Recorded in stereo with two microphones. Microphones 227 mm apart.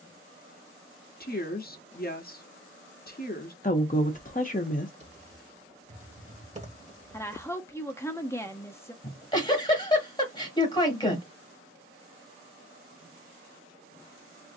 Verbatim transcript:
Tears, yes. Tears. I will go with pleasure, miss. And I hope you will come again, Miss... You're quite good.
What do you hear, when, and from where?
1.2 s a woman speaking: 40° left (ahead or behind), 0.8 m
3.6 s a woman speaking: 35° left (ahead or behind), 0.6 m
5.0 s typing on a keyboard: 30° right (ahead or behind), 1.1 m
7.1 s a woman speaking: 10° left (ahead or behind), 0.7 m
9.0 s a giggle: 20° left (ahead or behind), 1.1 m